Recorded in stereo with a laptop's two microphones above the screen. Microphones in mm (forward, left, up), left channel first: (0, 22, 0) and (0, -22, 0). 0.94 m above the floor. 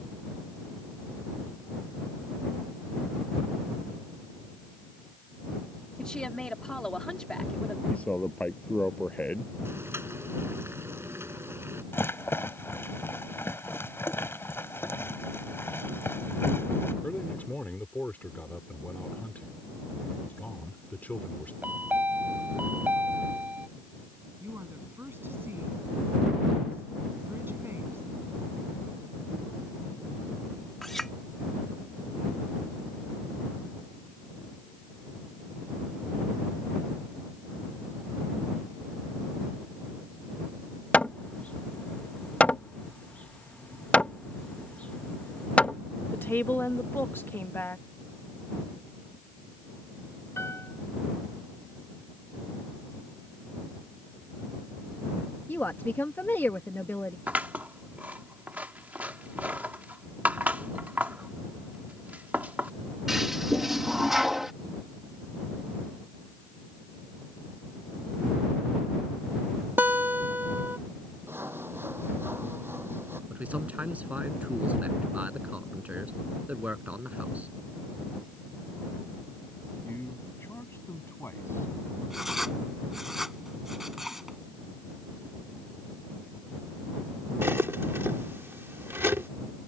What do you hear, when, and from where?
6.0 s a woman speaking: 20° left (ahead or behind)
7.9 s a man speaking: 35° left (ahead or behind)
9.7 s boiling: 85° right
11.9 s a rattle: 75° left (ahead or behind)
17.0 s a man speaking: 45° left (ahead or behind)
21.6 s a chime: 50° right (ahead or behind)
24.4 s a woman speaking: 65° right (ahead or behind)
30.8 s a clink: 5° left (ahead or behind)
40.9 s hammering: 35° left (ahead or behind)
46.1 s a woman speaking: 60° left (ahead or behind)
50.4 s a piano: 85° left
55.5 s a woman speaking: 55° left (ahead or behind)
57.3 s scissors: 45° right (ahead or behind)
63.1 s a toilet flushing: 10° right (ahead or behind)
69.8 s a guitar: 55° right (ahead or behind)
71.3 s sawing: 70° right (ahead or behind)
73.3 s a man speaking: 40° right (ahead or behind)
79.8 s a man speaking: 85° left
82.1 s writing: 10° right (ahead or behind)
87.4 s cutlery clinking: 75° right (ahead or behind)